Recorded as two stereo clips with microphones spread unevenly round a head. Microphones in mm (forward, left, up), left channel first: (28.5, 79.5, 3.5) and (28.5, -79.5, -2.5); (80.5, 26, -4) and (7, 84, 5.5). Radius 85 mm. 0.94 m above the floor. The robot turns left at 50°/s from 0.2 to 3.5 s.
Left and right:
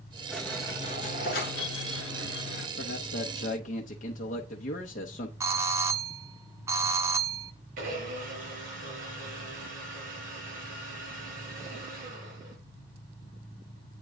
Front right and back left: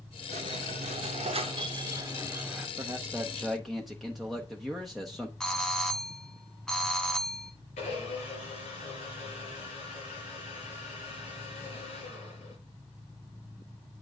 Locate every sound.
0.3 s a squeak: straight behind, 1.6 m; by 2.7 s 60° left, 1.6 m
2.8 s a man speaking: 85° left, 1.0 m; by 5.3 s 50° left, 1.0 m
5.4 s a doorbell: 90° right, 0.7 m
7.8 s a blender: 50° right, 5 m